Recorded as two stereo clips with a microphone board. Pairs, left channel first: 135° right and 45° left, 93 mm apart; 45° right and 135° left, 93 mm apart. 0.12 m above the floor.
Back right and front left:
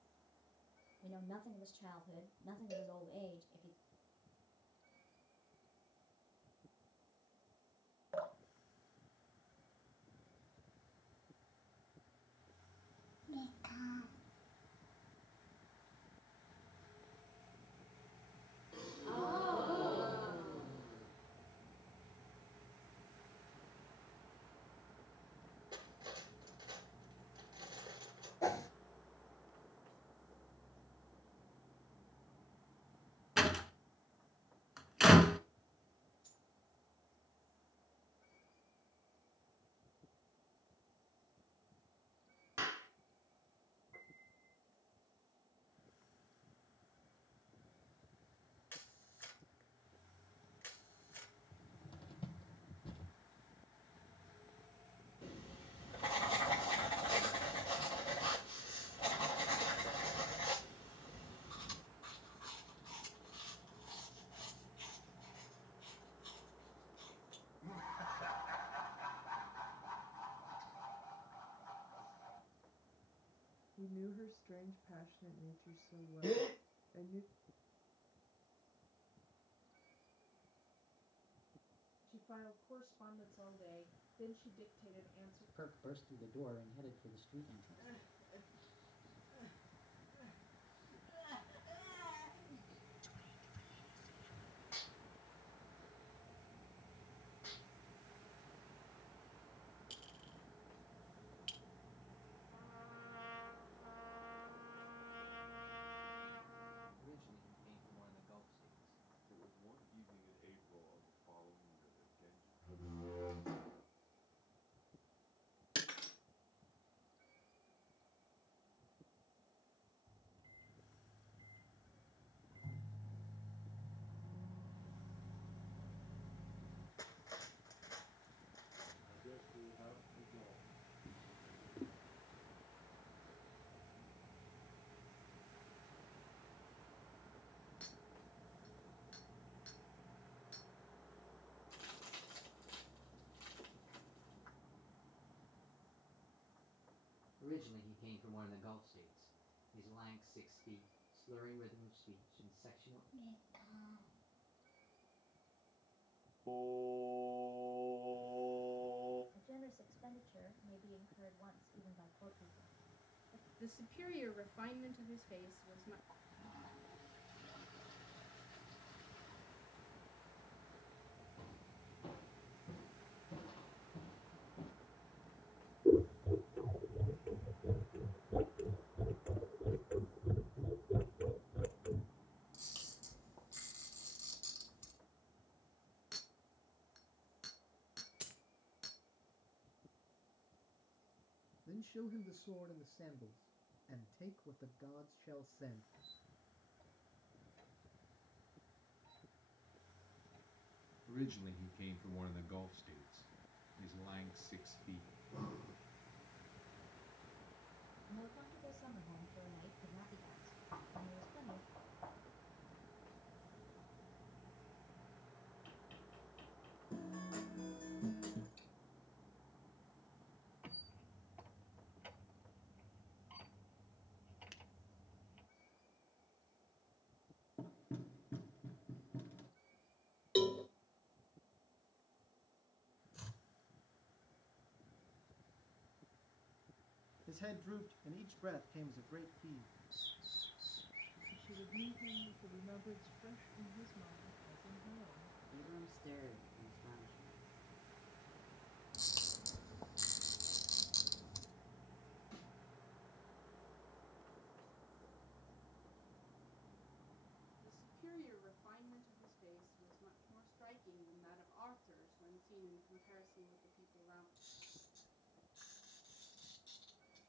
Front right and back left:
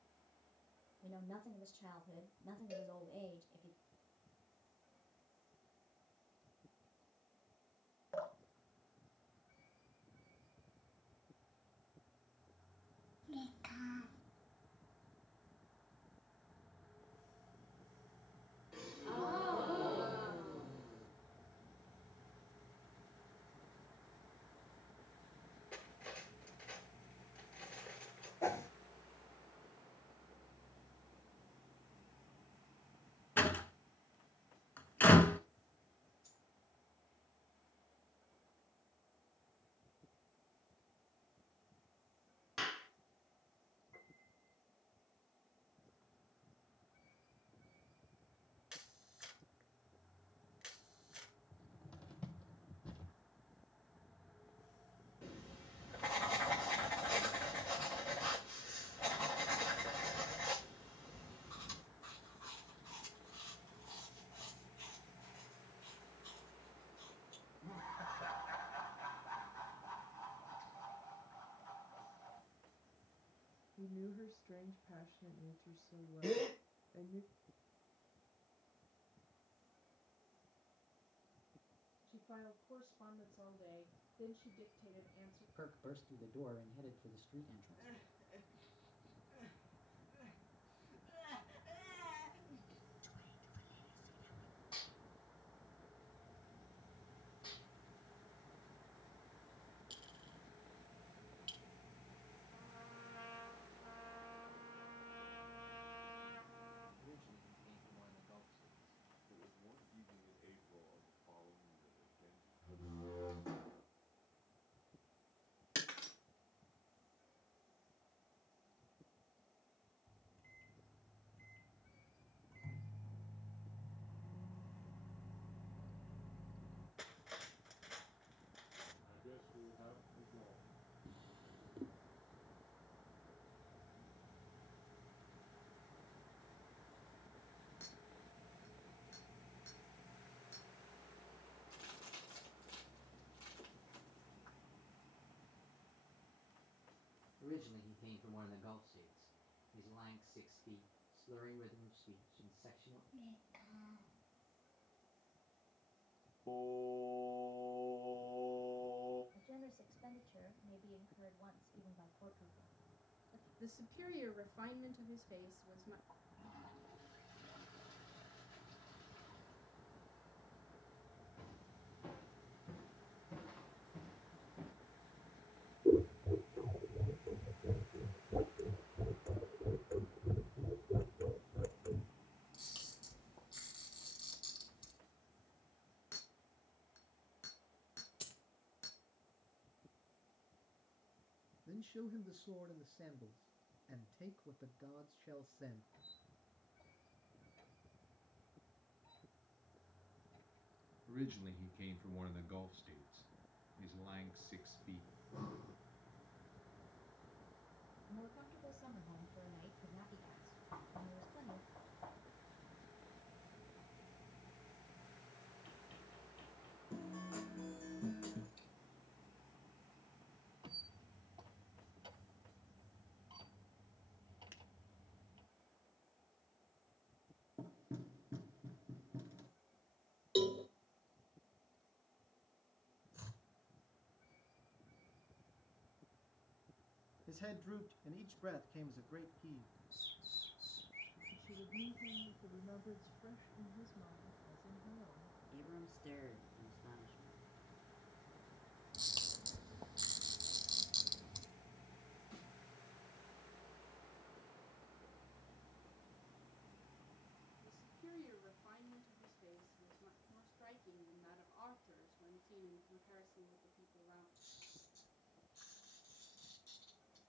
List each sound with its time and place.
1.0 s a woman speaking: 110° right, 4 m
2.7 s a cowbell: 155° right, 2.5 m
8.1 s dripping: 5° right, 1.3 m
13.2 s a child speaking: 135° right, 1.2 m
18.7 s a gasp: 140° right, 2.5 m
25.7 s cutlery clinking: 30° left, 1.2 m
28.4 s a whoosh: 100° right, 0.9 m
33.4 s a door slam: 35° right, 0.8 m
36.2 s a dropped coin: 100° right, 5 m
42.6 s a clap: 45° left, 1.1 m
43.9 s a piano: 90° right, 7 m
48.7 s a camera shutter: 155° right, 1.1 m
51.5 s a cupboard door: 125° right, 1.4 m
55.2 s writing: 110° right, 3 m
61.5 s chewing: 100° right, 6.5 m
67.6 s laughter: 90° right, 2.5 m
73.8 s a woman speaking: 90° right, 1.6 m
76.2 s a gasp: 125° right, 3 m
82.1 s a woman speaking: 75° right, 2.5 m
85.5 s a man speaking: 110° right, 4 m
87.8 s crying: 120° right, 3 m
93.0 s whispering: 75° right, 1.1 m
94.7 s dishes clattering: 70° right, 3.5 m
99.9 s a clink: 145° left, 1.2 m
102.5 s a trumpet: 105° right, 3 m
107.0 s a man speaking: 100° right, 5.5 m
109.3 s a man speaking: 90° right, 7.5 m
112.6 s a door slam: 90° right, 5.5 m
115.8 s breaking glass: 105° right, 4 m
120.1 s a microwave: 25° left, 2.0 m
127.0 s cutlery clinking: 140° right, 0.9 m
129.0 s a man speaking: 70° right, 3 m
131.1 s a drawer: 150° left, 0.9 m
137.8 s a clink: 75° right, 0.8 m
141.7 s a crack: 80° right, 8 m
147.4 s a man speaking: 100° right, 5 m
153.1 s a child speaking: 135° right, 2 m
156.5 s singing: straight ahead, 1.0 m
159.3 s a woman speaking: 75° right, 4.5 m
163.6 s a woman speaking: 170° left, 2 m
166.1 s a toilet flushing: 95° right, 5 m
171.4 s footsteps: 110° right, 3.5 m; by 174.7 s 155° right, 0.8 m
175.8 s scissors: 110° left, 0.8 m
182.5 s a camera shutter: 70° right, 3 m
186.1 s a clink: 50° right, 0.9 m
188.2 s a dropped coin: 30° right, 1.2 m
191.7 s a man speaking: 150° right, 1.2 m
195.9 s a squeak: 5° right, 1.8 m
201.1 s a man speaking: 170° right, 1.9 m
205.1 s breathing: 95° right, 6.5 m
208.1 s a woman speaking: 105° right, 2.5 m
210.7 s knocking: 70° right, 3.5 m
216.9 s a guitar: 110° right, 5 m
218.6 s chewing: 70° right, 3.5 m
220.6 s a squeak: 115° left, 0.6 m
224.5 s a finger snap: 125° left, 1.0 m
227.6 s knocking: 175° left, 1.4 m
230.3 s a cowbell: 145° left, 1.0 m
233.1 s chopping: 125° left, 1.4 m
237.3 s a man speaking: 5° left, 1.1 m
239.9 s a bird: 100° right, 1.7 m
241.3 s a woman speaking: 55° right, 1.8 m
245.5 s a man speaking: 35° left, 1.3 m
248.9 s a camera shutter: 175° left, 0.6 m
252.3 s a snare drum: 80° right, 6 m
257.6 s a woman speaking: 85° right, 5 m
264.4 s a camera shutter: 100° right, 8 m